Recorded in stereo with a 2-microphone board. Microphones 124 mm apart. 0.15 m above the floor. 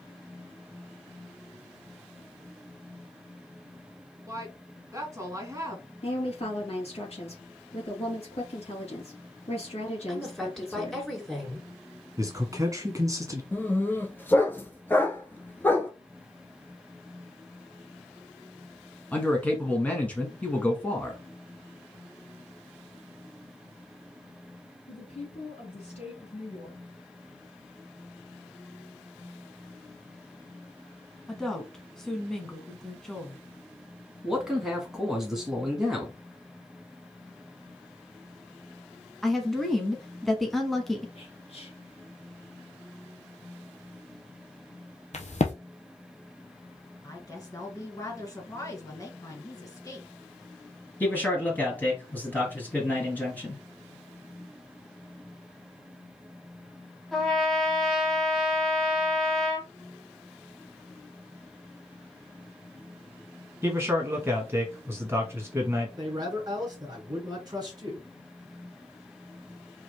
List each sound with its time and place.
4.3 s a woman speaking: 25° right (ahead or behind), 1.4 m
6.0 s a woman speaking: 55° left (ahead or behind), 2.5 m
10.1 s a woman speaking: 5° left (ahead or behind), 2 m
12.2 s a man speaking: 25° right (ahead or behind), 1.2 m
13.5 s a dog barking: 15° left (ahead or behind), 1.0 m
19.1 s a man speaking: 10° left (ahead or behind), 1.2 m
24.9 s a woman speaking: 60° left (ahead or behind), 3.5 m
31.3 s a woman speaking: 5° left (ahead or behind), 1.1 m
34.2 s a man speaking: 5° right (ahead or behind), 1.2 m
39.2 s a woman speaking: centre (ahead or behind), 1.1 m
41.1 s whispering: 55° left (ahead or behind), 2.5 m
45.1 s a crack: 65° left (ahead or behind), 1.2 m
47.0 s a woman speaking: 25° left (ahead or behind), 2 m
51.0 s a man speaking: 15° left (ahead or behind), 2 m
57.1 s a trumpet: 5° left (ahead or behind), 1.5 m
63.6 s a man speaking: 20° right (ahead or behind), 1.1 m
66.0 s a man speaking: 30° right (ahead or behind), 1.5 m